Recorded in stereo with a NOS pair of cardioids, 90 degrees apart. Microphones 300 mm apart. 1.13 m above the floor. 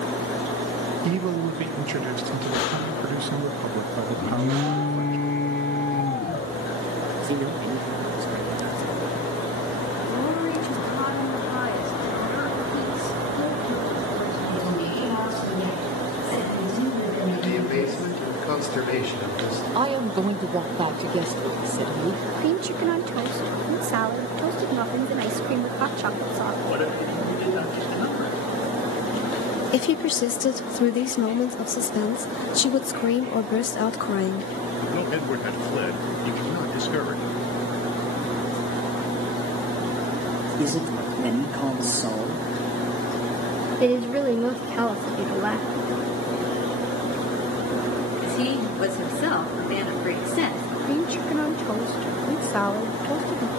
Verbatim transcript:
Evil will be introduced into the power-producing republic by the power mm. of the I am going to walk back to guest book, said he. Cream chicken on toast, fruit salad, toasted muffins, and ice cream with hot chocolate sauce. What if you did not get the number? If he persisted through these moments of suspense, she would scream or burst out crying. Though Edward had fled, he was not discouraged. Is it what many call soul? It is really most callous of you to laugh. He was himself a man of great sense. Cream chicken on toast, fruit salad, toasted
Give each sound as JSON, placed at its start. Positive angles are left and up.
{"t": 1.0, "sound": "a man speaking", "azimuth_deg": -55, "distance_m": 1.2}
{"t": 4.2, "sound": "an alarm", "azimuth_deg": 35, "distance_m": 0.9}
{"t": 7.2, "sound": "a man speaking", "azimuth_deg": -40, "distance_m": 1.2}
{"t": 10.0, "sound": "a woman speaking", "azimuth_deg": 50, "distance_m": 2.5}
{"t": 14.5, "sound": "a woman speaking", "azimuth_deg": 70, "distance_m": 4.0}
{"t": 17.3, "sound": "a man speaking", "azimuth_deg": 65, "distance_m": 3.0}
{"t": 19.8, "sound": "a woman speaking", "azimuth_deg": -20, "distance_m": 0.8}
{"t": 22.4, "sound": "a woman speaking", "azimuth_deg": -65, "distance_m": 0.7}
{"t": 26.7, "sound": "a man speaking", "azimuth_deg": 65, "distance_m": 3.0}
{"t": 29.7, "sound": "a woman speaking", "azimuth_deg": 45, "distance_m": 0.5}
{"t": 34.8, "sound": "a man speaking", "azimuth_deg": 45, "distance_m": 0.6}
{"t": 40.6, "sound": "a man speaking", "azimuth_deg": -5, "distance_m": 1.1}
{"t": 43.8, "sound": "a woman speaking", "azimuth_deg": -5, "distance_m": 0.7}
{"t": 48.2, "sound": "a woman speaking", "azimuth_deg": 45, "distance_m": 1.7}
{"t": 50.8, "sound": "a woman speaking", "azimuth_deg": 5, "distance_m": 0.7}